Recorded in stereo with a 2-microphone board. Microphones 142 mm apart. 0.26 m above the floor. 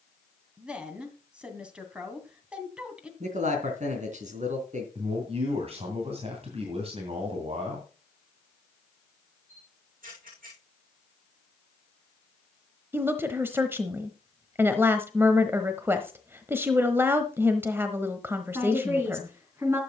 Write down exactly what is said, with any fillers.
Then, said Mister Crow, then don't it... Nikolai Parfenovitch's little fig... Won't you or some of us have to be listening all the while? He looked at her searchingly, and at last murmured a request that she would allow him to have a little conversation with her. Her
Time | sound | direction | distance
0.6 | a woman speaking | 10° right (ahead or behind) | 2.5 m
3.2 | a man speaking | 60° right (ahead or behind) | 3 m
5.0 | a man speaking | 45° right (ahead or behind) | 2.5 m
9.5 | a camera shutter | 80° right | 6.5 m
12.9 | a woman speaking | 15° right (ahead or behind) | 1.0 m
18.6 | a woman speaking | 20° right (ahead or behind) | 3 m